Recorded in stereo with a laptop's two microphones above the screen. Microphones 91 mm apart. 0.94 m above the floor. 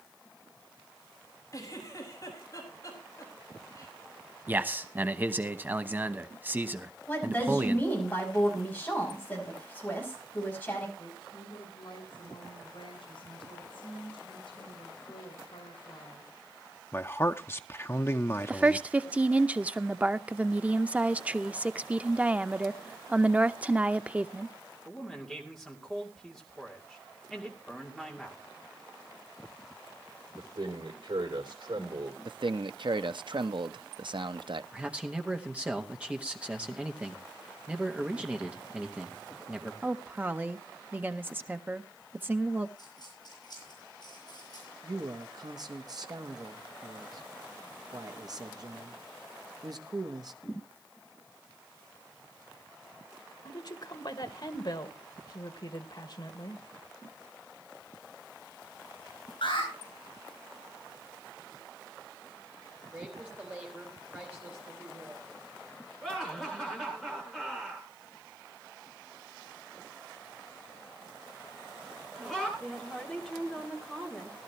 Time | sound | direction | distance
1.5 | a giggle | 40° left (ahead or behind) | 4.5 m
4.5 | a man speaking | 20° right (ahead or behind) | 1.1 m
7.1 | a woman speaking | 15° left (ahead or behind) | 6 m
11.0 | a woman speaking | 70° left (ahead or behind) | 7 m
16.9 | a man speaking | 30° left (ahead or behind) | 0.6 m
18.5 | a woman speaking | 15° right (ahead or behind) | 0.6 m
24.9 | a man speaking | centre (ahead or behind) | 2.5 m
30.4 | a man speaking | 85° right | 2.5 m
32.2 | a man speaking | 65° right (ahead or behind) | 0.6 m
34.7 | a man speaking | 15° right (ahead or behind) | 1.0 m
39.8 | a woman speaking | 20° right (ahead or behind) | 0.7 m
42.8 | a dropped coin | 50° left (ahead or behind) | 7.5 m
44.8 | a man speaking | 50° right (ahead or behind) | 0.9 m
50.4 | a thud | 20° left (ahead or behind) | 9 m
53.5 | a woman speaking | 55° left (ahead or behind) | 1.3 m
59.4 | an alarm | 70° left (ahead or behind) | 10 m
62.9 | a woman speaking | 25° right (ahead or behind) | 4 m
66.0 | laughter | 5° right (ahead or behind) | 9 m
72.6 | a woman speaking | 5° left (ahead or behind) | 2.5 m